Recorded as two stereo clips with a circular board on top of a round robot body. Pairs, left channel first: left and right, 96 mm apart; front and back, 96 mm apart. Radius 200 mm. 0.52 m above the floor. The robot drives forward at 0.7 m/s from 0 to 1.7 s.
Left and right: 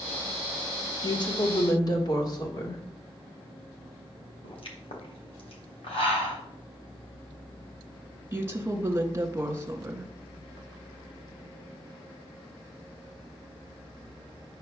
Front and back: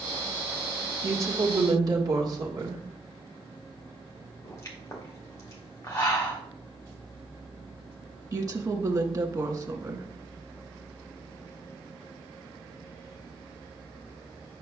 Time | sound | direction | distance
1.0 | a woman speaking | 120° left | 1.4 m
4.4 | a pop | 60° left | 1.2 m
8.3 | a woman speaking | 145° right | 1.2 m